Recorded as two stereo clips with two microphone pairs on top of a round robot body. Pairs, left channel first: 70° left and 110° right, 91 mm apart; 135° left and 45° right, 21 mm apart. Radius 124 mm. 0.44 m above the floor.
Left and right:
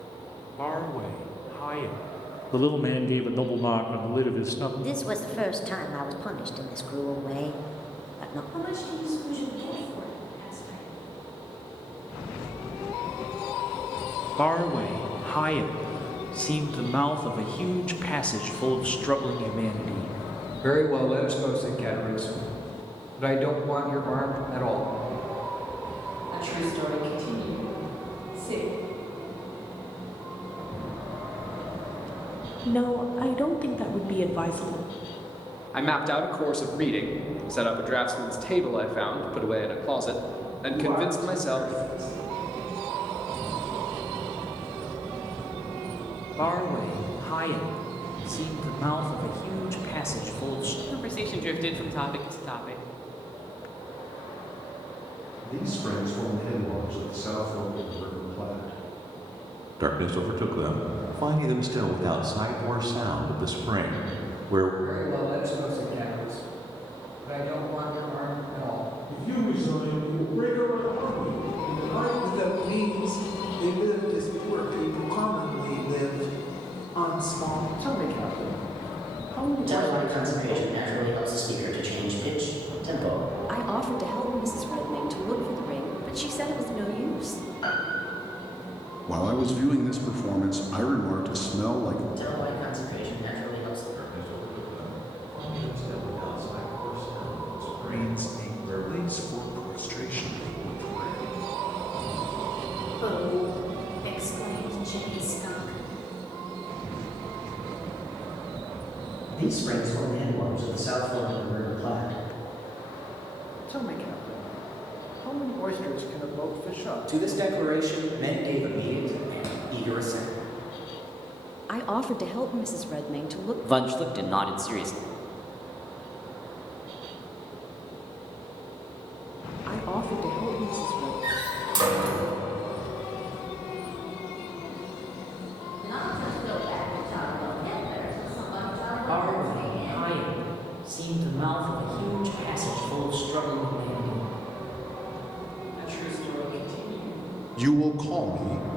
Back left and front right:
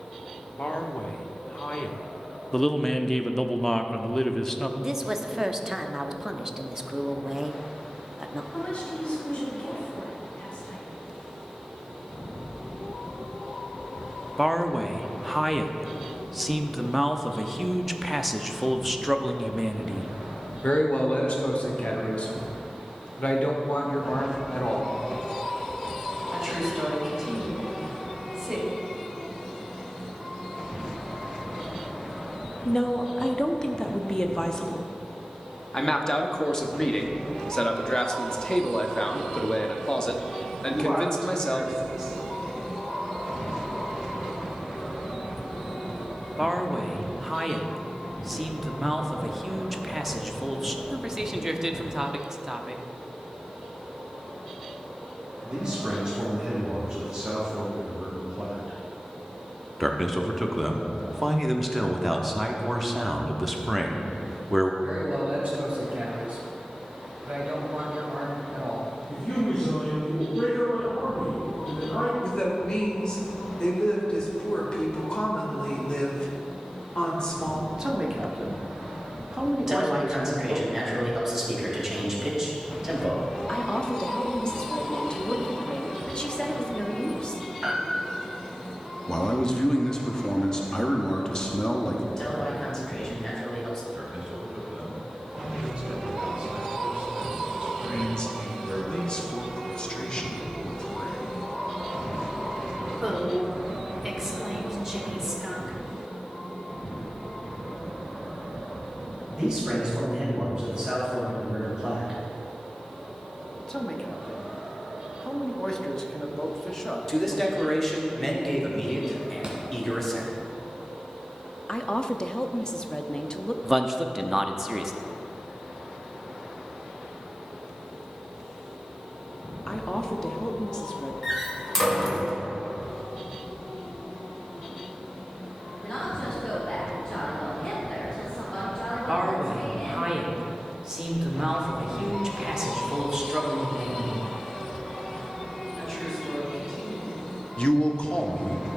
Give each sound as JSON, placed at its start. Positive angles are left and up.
{"t": 0.6, "sound": "a man speaking", "azimuth_deg": 135, "distance_m": 1.1}
{"t": 2.5, "sound": "a man speaking", "azimuth_deg": 65, "distance_m": 0.8}
{"t": 4.8, "sound": "a woman speaking", "azimuth_deg": 5, "distance_m": 0.9}
{"t": 8.5, "sound": "a woman speaking", "azimuth_deg": 125, "distance_m": 2.5}
{"t": 14.4, "sound": "a man speaking", "azimuth_deg": 30, "distance_m": 0.8}
{"t": 20.6, "sound": "a man speaking", "azimuth_deg": 145, "distance_m": 1.5}
{"t": 26.3, "sound": "a woman speaking", "azimuth_deg": -120, "distance_m": 3.0}
{"t": 32.6, "sound": "a woman speaking", "azimuth_deg": 105, "distance_m": 0.8}
{"t": 35.7, "sound": "a man speaking", "azimuth_deg": 120, "distance_m": 1.1}
{"t": 40.6, "sound": "a woman speaking", "azimuth_deg": -105, "distance_m": 3.0}
{"t": 46.4, "sound": "a man speaking", "azimuth_deg": 35, "distance_m": 1.0}
{"t": 50.9, "sound": "a man speaking", "azimuth_deg": 10, "distance_m": 0.9}
{"t": 55.4, "sound": "a man speaking", "azimuth_deg": 5, "distance_m": 2.0}
{"t": 59.8, "sound": "a man speaking", "azimuth_deg": -125, "distance_m": 1.0}
{"t": 64.8, "sound": "a man speaking", "azimuth_deg": -50, "distance_m": 3.0}
{"t": 69.1, "sound": "a man speaking", "azimuth_deg": 90, "distance_m": 3.0}
{"t": 72.2, "sound": "a woman speaking", "azimuth_deg": 85, "distance_m": 2.0}
{"t": 77.7, "sound": "a man speaking", "azimuth_deg": 5, "distance_m": 1.3}
{"t": 79.7, "sound": "a man speaking", "azimuth_deg": -110, "distance_m": 3.0}
{"t": 83.5, "sound": "a woman speaking", "azimuth_deg": 150, "distance_m": 1.2}
{"t": 87.6, "sound": "a piano", "azimuth_deg": 25, "distance_m": 0.8}
{"t": 89.1, "sound": "a man speaking", "azimuth_deg": 145, "distance_m": 1.0}
{"t": 92.2, "sound": "a man speaking", "azimuth_deg": 65, "distance_m": 2.5}
{"t": 93.9, "sound": "a man speaking", "azimuth_deg": -45, "distance_m": 2.5}
{"t": 97.9, "sound": "a man speaking", "azimuth_deg": 120, "distance_m": 1.1}
{"t": 103.0, "sound": "a woman speaking", "azimuth_deg": 30, "distance_m": 1.8}
{"t": 109.3, "sound": "a man speaking", "azimuth_deg": 15, "distance_m": 2.5}
{"t": 113.6, "sound": "a man speaking", "azimuth_deg": 70, "distance_m": 1.2}
{"t": 117.1, "sound": "a man speaking", "azimuth_deg": -140, "distance_m": 1.9}
{"t": 119.4, "sound": "a thud", "azimuth_deg": 10, "distance_m": 1.5}
{"t": 121.7, "sound": "a woman speaking", "azimuth_deg": 135, "distance_m": 0.7}
{"t": 123.6, "sound": "a man speaking", "azimuth_deg": 5, "distance_m": 0.8}
{"t": 129.7, "sound": "a woman speaking", "azimuth_deg": 105, "distance_m": 0.9}
{"t": 131.2, "sound": "a door slam", "azimuth_deg": -145, "distance_m": 2.0}
{"t": 135.8, "sound": "a woman speaking", "azimuth_deg": 85, "distance_m": 2.0}
{"t": 139.1, "sound": "a man speaking", "azimuth_deg": -95, "distance_m": 2.0}
{"t": 145.8, "sound": "a woman speaking", "azimuth_deg": 65, "distance_m": 3.0}
{"t": 147.6, "sound": "a man speaking", "azimuth_deg": 160, "distance_m": 1.2}